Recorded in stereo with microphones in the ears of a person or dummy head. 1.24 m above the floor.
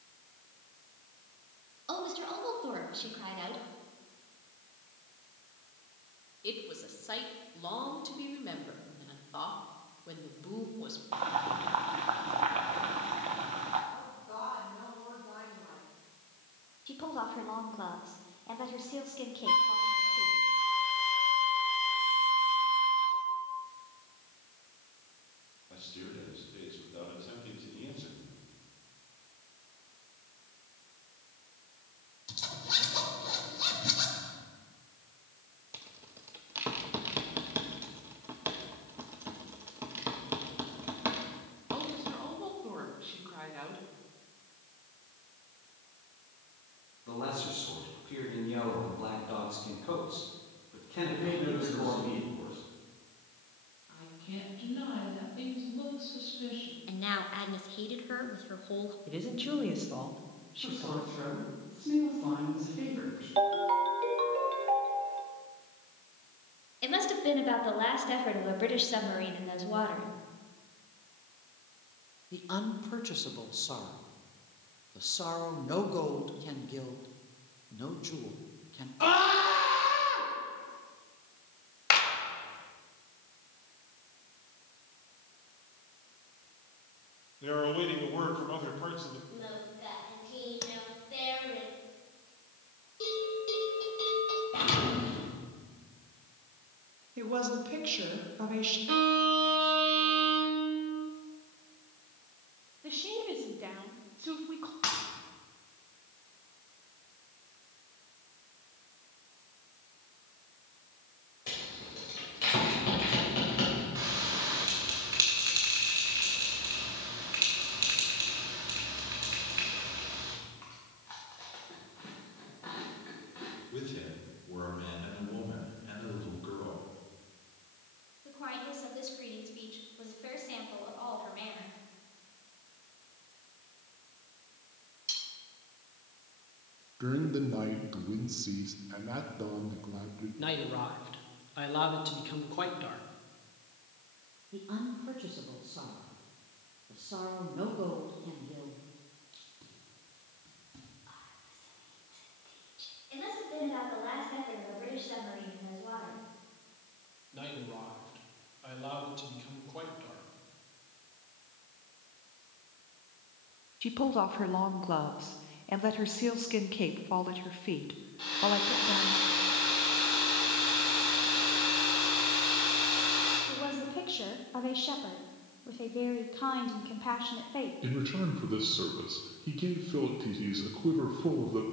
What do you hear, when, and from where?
1.9 s a woman speaking: 25° right (ahead or behind), 1.7 m
6.4 s a woman speaking: 15° left (ahead or behind), 1.3 m
11.1 s boiling: 30° right (ahead or behind), 0.7 m
13.9 s a woman speaking: 60° left (ahead or behind), 2.5 m
16.9 s a woman speaking: 25° left (ahead or behind), 1.1 m
19.5 s a flute: 40° left (ahead or behind), 0.8 m
25.7 s a man speaking: 40° left (ahead or behind), 2.5 m
32.3 s a zipper: 50° left (ahead or behind), 1.4 m
35.7 s a rattle: 10° right (ahead or behind), 0.6 m
41.7 s a woman speaking: 5° right (ahead or behind), 1.8 m
47.1 s a man speaking: 70° left (ahead or behind), 1.8 m
51.1 s a man speaking: 50° left (ahead or behind), 2 m
53.9 s a woman speaking: 65° left (ahead or behind), 2.5 m
56.9 s a woman speaking: 65° left (ahead or behind), 0.8 m
59.1 s a woman speaking: 5° left (ahead or behind), 1.2 m
60.6 s a woman speaking: 5° left (ahead or behind), 3 m
63.4 s a ringtone: 30° right (ahead or behind), 0.9 m
66.8 s a woman speaking: 35° left (ahead or behind), 1.2 m
72.3 s a woman speaking: 15° left (ahead or behind), 0.9 m
79.0 s a scream: 70° left (ahead or behind), 1.8 m
81.9 s a clap: 50° left (ahead or behind), 1.6 m
87.4 s a man speaking: 35° left (ahead or behind), 1.3 m
89.3 s singing: 45° left (ahead or behind), 4.5 m
90.6 s tapping: 15° left (ahead or behind), 0.7 m
93.0 s a bell: 45° left (ahead or behind), 3 m
94.5 s a thud: 45° left (ahead or behind), 3 m
97.2 s a woman speaking: 40° right (ahead or behind), 1.2 m
98.9 s a violin: 80° right, 0.9 m
102.8 s a woman speaking: 10° right (ahead or behind), 0.9 m
104.8 s breaking glass: 60° left (ahead or behind), 1.8 m
111.5 s a rattle: 50° left (ahead or behind), 3.5 m
114.0 s a bell: 15° right (ahead or behind), 1.2 m
120.6 s chewing: 15° left (ahead or behind), 2.5 m
123.7 s a man speaking: 35° left (ahead or behind), 4.5 m
128.2 s a woman speaking: 80° left, 2 m
135.1 s cutlery clinking: 15° right (ahead or behind), 3 m
137.0 s a man speaking: 15° right (ahead or behind), 0.7 m
140.4 s a man speaking: 55° left (ahead or behind), 1.0 m
144.5 s a woman speaking: 35° right (ahead or behind), 0.9 m
149.3 s tape being pulled: 20° right (ahead or behind), 1.8 m
151.1 s whispering: 25° left (ahead or behind), 3.5 m
153.1 s a woman speaking: 40° left (ahead or behind), 4.5 m
157.3 s a man speaking: centre (ahead or behind), 3.5 m
163.8 s a woman speaking: 45° left (ahead or behind), 0.5 m
168.2 s a hair dryer: 30° left (ahead or behind), 2.5 m
173.5 s a woman speaking: 20° left (ahead or behind), 0.7 m
177.8 s a man speaking: 25° right (ahead or behind), 0.7 m